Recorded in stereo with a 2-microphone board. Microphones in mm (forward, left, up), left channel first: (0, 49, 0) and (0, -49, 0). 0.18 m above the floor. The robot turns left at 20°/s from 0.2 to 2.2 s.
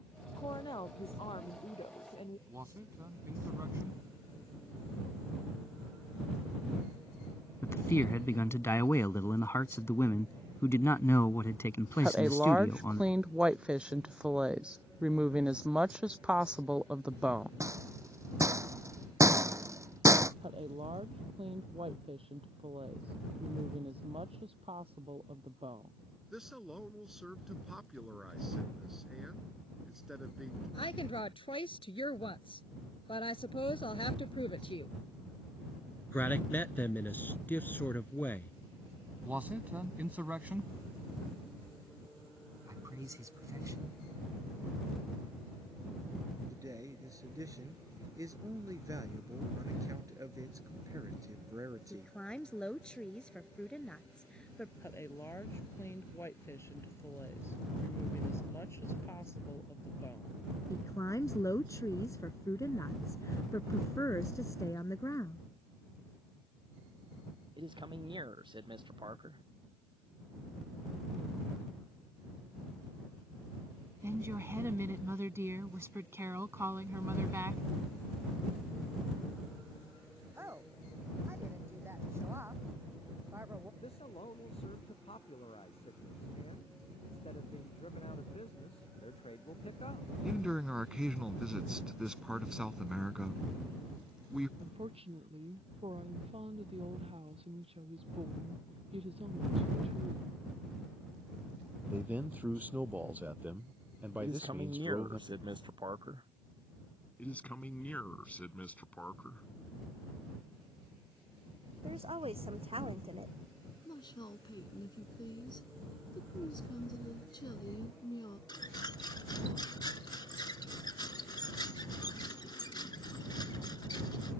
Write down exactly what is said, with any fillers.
Coronel his arm in Udo's and wasn't an insurrection. But the fear had begun to die away a little in the hearts of the women who did not know what had taken place Cut in the studio. Cut a large on cleaned whitefish into fillets, removing as much as possible of the bone. Cut a large cleaned whitefish into fillets, removing as much as possible of the bone. This alone will serve to popularize Sickness, and instead of being... I can draw twice to your once, but I suppose I'll have to prove it to you. Braddock met them in a stiff sort of way. Was it an insurrection? I praise his perfection. Today, this edition is only valuable on account of its comparative rarity. He climbs low trees for fruit and nuts. But cut a large cleaned whitefish into fillets, removing as much as possible of the bone. He climbs low trees for fruit and nuts, but prefers to stay on the ground. It is coming nearer, said Mister Parker. Bend your head a minute, Mother dear, whispered Carol, calling her mother back. Oh, I didn't do that to show off. Barbara, this alone will serve to popularize Sickness, and instead of being driven out of business, their trade will pick up. Even during our occasional visits to this part of South America, we... Unfortunately, for I am fond of the old house in which I was born, it is almost true. They then threw snowballs at them, and by this means nearer, drove... said Mister Parker. It is coming nearer, said Mister Parker. There's always some talent in it. My shawl, Peyton, if you please. The cruise comes a little chilly, and we ought...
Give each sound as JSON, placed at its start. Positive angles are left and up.
{"t": 0.4, "sound": "a woman speaking", "azimuth_deg": 135}
{"t": 2.5, "sound": "a man speaking", "side_deg": -30}
{"t": 7.6, "sound": "a man speaking", "side_deg": 25}
{"t": 12.0, "sound": "a woman speaking", "side_deg": -10}
{"t": 17.6, "sound": "a rattle", "side_deg": -30}
{"t": 20.4, "sound": "a woman speaking", "side_deg": -80}
{"t": 26.3, "sound": "a man speaking", "side_deg": -5}
{"t": 30.8, "sound": "a woman speaking", "side_deg": 65}
{"t": 36.1, "sound": "a man speaking", "side_deg": 20}
{"t": 39.2, "sound": "a man speaking", "side_deg": -15}
{"t": 42.7, "sound": "a man speaking", "side_deg": -35}
{"t": 46.5, "sound": "a man speaking", "side_deg": -35}
{"t": 51.9, "sound": "a woman speaking", "side_deg": 10}
{"t": 54.8, "sound": "a woman speaking", "side_deg": 30}
{"t": 60.7, "sound": "a woman speaking", "side_deg": 35}
{"t": 67.6, "sound": "a man speaking", "side_deg": -55}
{"t": 74.0, "sound": "a woman speaking", "side_deg": -25}
{"t": 80.4, "sound": "a woman speaking", "side_deg": -25}
{"t": 83.8, "sound": "a man speaking", "side_deg": 85}
{"t": 90.2, "sound": "a man speaking", "side_deg": -5}
{"t": 94.6, "sound": "a woman speaking", "side_deg": -85}
{"t": 101.9, "sound": "a man speaking", "side_deg": -20}
{"t": 104.2, "sound": "a man speaking", "side_deg": -55}
{"t": 107.2, "sound": "a man speaking", "side_deg": 15}
{"t": 111.8, "sound": "a woman speaking", "side_deg": -80}
{"t": 113.8, "sound": "a woman speaking", "side_deg": 50}
{"t": 118.5, "sound": "a squeak", "side_deg": 50}